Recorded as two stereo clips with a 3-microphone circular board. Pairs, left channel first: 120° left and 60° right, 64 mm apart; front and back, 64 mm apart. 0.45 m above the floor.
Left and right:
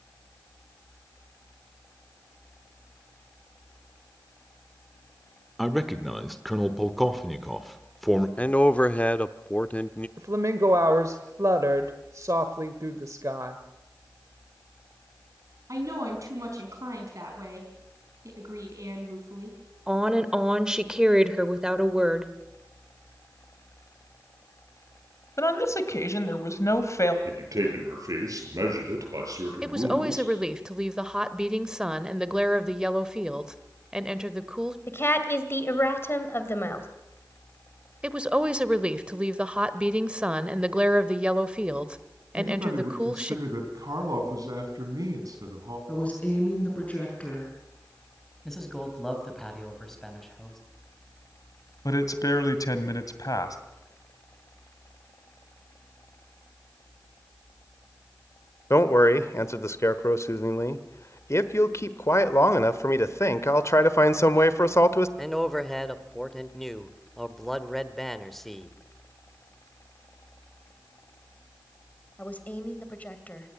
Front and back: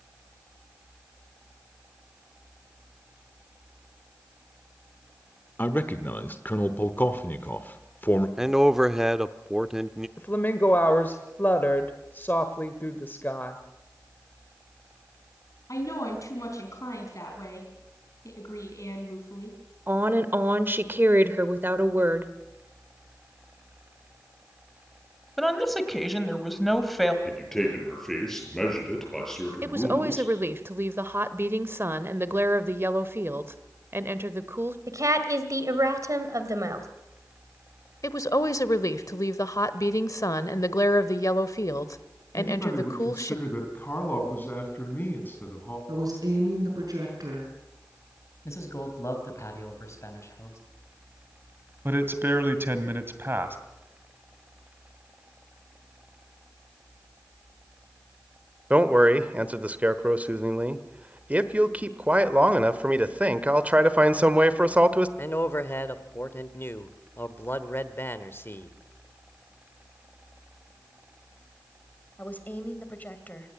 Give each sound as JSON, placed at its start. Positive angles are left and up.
{"t": 5.6, "sound": "a man speaking", "azimuth_deg": 35, "distance_m": 1.2}
{"t": 8.4, "sound": "a man speaking", "azimuth_deg": 110, "distance_m": 0.8}
{"t": 10.2, "sound": "a woman speaking", "azimuth_deg": -55, "distance_m": 1.3}
{"t": 15.7, "sound": "a woman speaking", "azimuth_deg": -30, "distance_m": 4.0}
{"t": 19.9, "sound": "a woman speaking", "azimuth_deg": -135, "distance_m": 1.5}
{"t": 25.4, "sound": "a woman speaking", "azimuth_deg": 90, "distance_m": 2.5}
{"t": 27.2, "sound": "a man speaking", "azimuth_deg": -85, "distance_m": 8.0}
{"t": 29.6, "sound": "a woman speaking", "azimuth_deg": -135, "distance_m": 1.3}
{"t": 34.9, "sound": "a woman speaking", "azimuth_deg": 160, "distance_m": 2.5}
{"t": 38.0, "sound": "a woman speaking", "azimuth_deg": 10, "distance_m": 1.4}
{"t": 42.4, "sound": "a man speaking", "azimuth_deg": -60, "distance_m": 5.0}
{"t": 45.9, "sound": "a woman speaking", "azimuth_deg": -170, "distance_m": 6.0}
{"t": 48.5, "sound": "a man speaking", "azimuth_deg": 35, "distance_m": 3.5}
{"t": 51.9, "sound": "a man speaking", "azimuth_deg": 130, "distance_m": 2.5}
{"t": 58.7, "sound": "a man speaking", "azimuth_deg": 120, "distance_m": 1.3}
{"t": 65.2, "sound": "a man speaking", "azimuth_deg": 35, "distance_m": 1.4}
{"t": 72.2, "sound": "a woman speaking", "azimuth_deg": 60, "distance_m": 2.5}